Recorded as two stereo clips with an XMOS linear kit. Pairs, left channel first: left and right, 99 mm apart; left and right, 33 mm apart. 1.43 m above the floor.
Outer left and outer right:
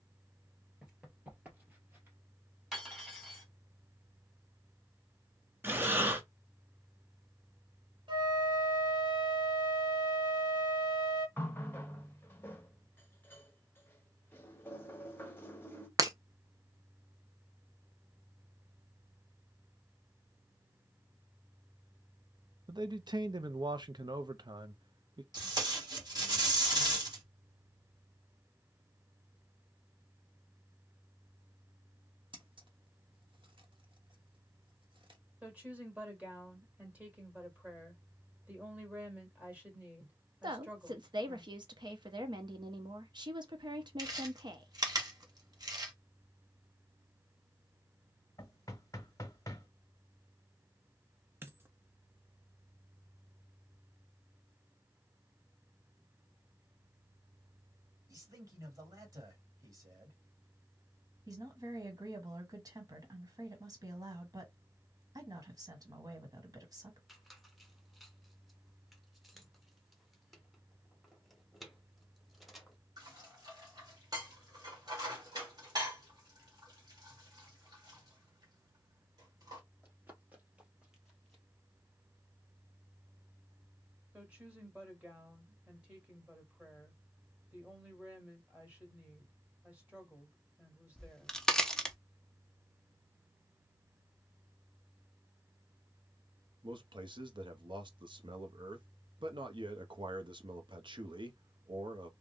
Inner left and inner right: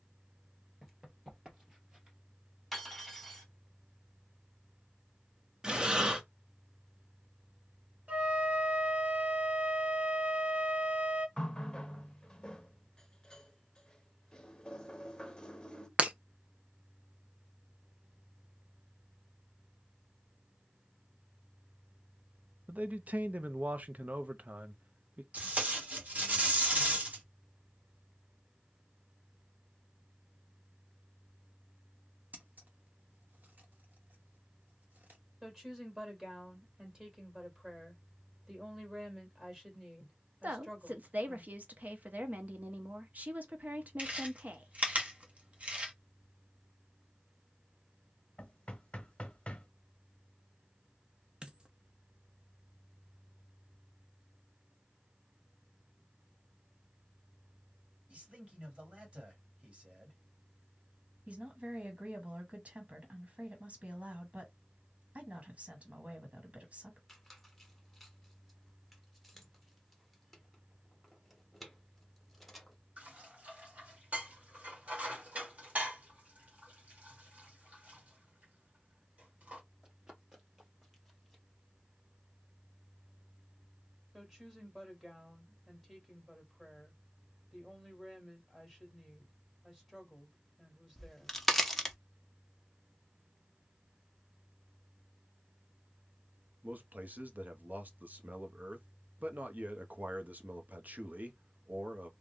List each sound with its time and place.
0.8 s running footsteps: 5° right (ahead or behind), 1.8 m; by 2.2 s 25° right (ahead or behind), 2 m
2.7 s cutlery clinking: 5° right (ahead or behind), 2.5 m
5.6 s breathing: 20° right (ahead or behind), 0.8 m
8.1 s a flute: 55° right (ahead or behind), 1.6 m
11.4 s a running tap: 20° left (ahead or behind), 0.8 m
16.0 s breaking glass: 40° right (ahead or behind), 0.6 m
22.7 s a man speaking: 45° right (ahead or behind), 0.6 m
25.3 s tape being pulled: 45° right (ahead or behind), 1.5 m
32.3 s scissors: 55° right (ahead or behind), 1.2 m
35.4 s a woman speaking: 15° right (ahead or behind), 2 m
40.4 s a woman speaking: 50° right (ahead or behind), 0.9 m
44.0 s chewing: 40° right (ahead or behind), 1.1 m
48.4 s knocking: 35° left (ahead or behind), 1.0 m
51.4 s a dropped coin: 25° right (ahead or behind), 0.8 m
58.1 s a man speaking: 35° right (ahead or behind), 2.5 m
61.3 s a woman speaking: 40° right (ahead or behind), 1.6 m
67.1 s a squeak: centre (ahead or behind), 1.0 m
73.0 s dishes clattering: 45° right (ahead or behind), 1.7 m
79.8 s running footsteps: 25° right (ahead or behind), 1.8 m; by 81.4 s centre (ahead or behind), 2 m
84.1 s a woman speaking: 15° right (ahead or behind), 2 m
91.0 s a crack: 5° left (ahead or behind), 0.7 m
96.6 s a man speaking: 55° right (ahead or behind), 0.8 m